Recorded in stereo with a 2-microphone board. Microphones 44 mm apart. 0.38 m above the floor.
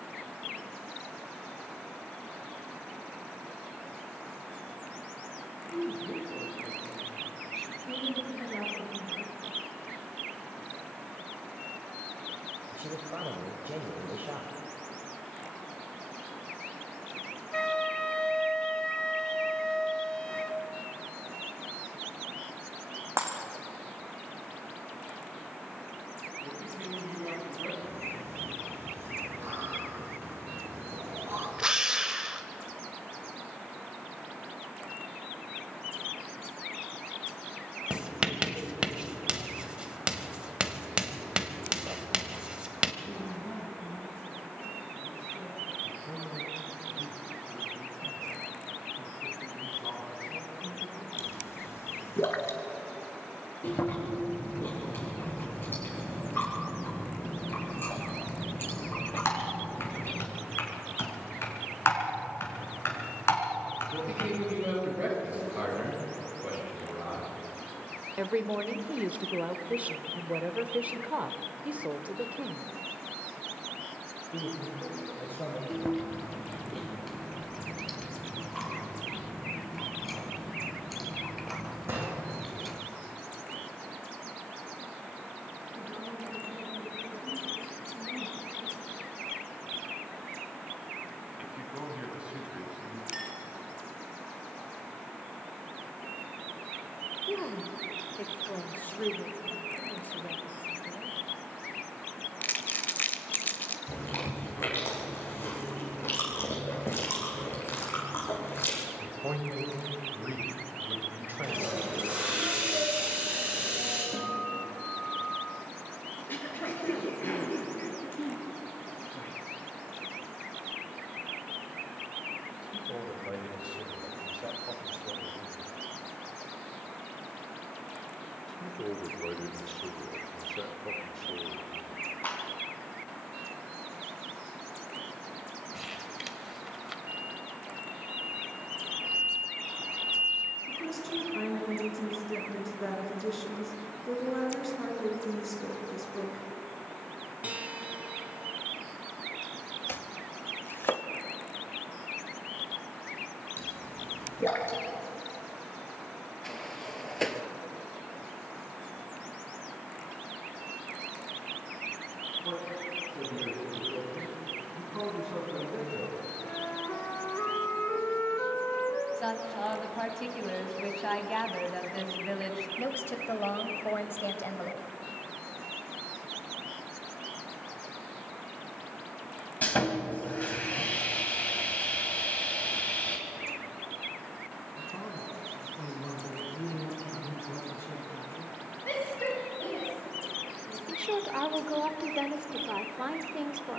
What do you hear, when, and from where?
5.6 s a woman speaking: 10° left (ahead or behind), 5.5 m
7.9 s a woman speaking: 15° right (ahead or behind), 5 m
12.7 s a man speaking: 50° right (ahead or behind), 1.4 m
17.5 s a flute: 20° left (ahead or behind), 1.4 m
23.2 s breaking glass: 80° right, 3 m
26.4 s a man speaking: 50° right (ahead or behind), 4 m
27.8 s laughter: 70° right (ahead or behind), 4.5 m
31.6 s a drill: 15° right (ahead or behind), 1.2 m
37.9 s writing: 25° right (ahead or behind), 1.5 m
43.0 s a woman speaking: 50° left (ahead or behind), 3.5 m
45.8 s a man speaking: 20° left (ahead or behind), 3 m
51.2 s a pop: 70° left (ahead or behind), 1.8 m
53.6 s chewing: 55° left (ahead or behind), 6.5 m
59.2 s typing on a keyboard: 75° left (ahead or behind), 4 m
63.9 s a man speaking: 40° right (ahead or behind), 7 m
68.2 s a woman speaking: 35° right (ahead or behind), 1.0 m
74.3 s a man speaking: 45° left (ahead or behind), 7.5 m
75.7 s chewing: centre (ahead or behind), 2.5 m
81.9 s a gunshot: 60° right (ahead or behind), 8.5 m
85.8 s a woman speaking: 45° right (ahead or behind), 4.5 m
91.4 s a man speaking: 25° right (ahead or behind), 2 m
93.1 s a clink: 20° right (ahead or behind), 7 m
97.3 s a woman speaking: 45° left (ahead or behind), 1.2 m
102.4 s crumpling: 45° left (ahead or behind), 1.0 m
103.9 s chewing: 60° left (ahead or behind), 5 m
109.0 s a man speaking: 55° right (ahead or behind), 2.5 m
111.4 s a hiss: 35° right (ahead or behind), 9 m
114.1 s a guitar: 70° right (ahead or behind), 6.5 m
116.2 s throat clearing: 50° left (ahead or behind), 3 m
122.6 s a man speaking: 25° right (ahead or behind), 2 m
128.5 s a man speaking: 10° left (ahead or behind), 1.1 m
132.2 s a clap: 40° left (ahead or behind), 4 m
135.7 s crumpling: 5° right (ahead or behind), 1.8 m
137.1 s an explosion: 50° right (ahead or behind), 3 m
140.7 s a woman speaking: centre (ahead or behind), 5 m
147.4 s a guitar: 35° right (ahead or behind), 1.0 m
149.9 s chopping: 55° left (ahead or behind), 0.7 m
153.6 s a pop: 60° left (ahead or behind), 3.5 m
156.4 s a sliding door: 5° left (ahead or behind), 1.6 m
162.4 s a man speaking: 20° right (ahead or behind), 4.5 m
166.4 s a flute: 80° left, 2.5 m
169.2 s a woman speaking: 10° left (ahead or behind), 2 m
172.8 s a woman speaking: 60° left (ahead or behind), 1.5 m
179.6 s sawing: 40° left (ahead or behind), 2.5 m
184.8 s a man speaking: 70° left (ahead or behind), 3.5 m
188.8 s a shout: 65° left (ahead or behind), 7 m
190.9 s a woman speaking: 20° right (ahead or behind), 1.0 m